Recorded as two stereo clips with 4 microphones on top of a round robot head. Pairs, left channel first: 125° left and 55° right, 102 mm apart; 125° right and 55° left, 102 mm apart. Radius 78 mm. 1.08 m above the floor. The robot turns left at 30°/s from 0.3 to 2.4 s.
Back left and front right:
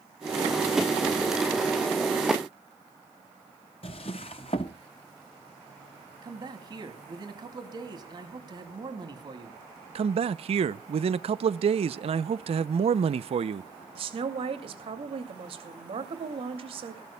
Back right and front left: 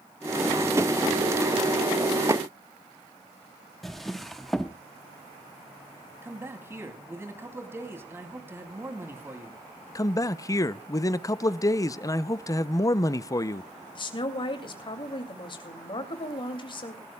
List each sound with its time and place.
3.8 s a drawer: 150° left, 0.6 m
6.2 s a man speaking: 10° right, 2.5 m
9.9 s a man speaking: 70° right, 0.5 m
13.9 s a woman speaking: 85° right, 2.5 m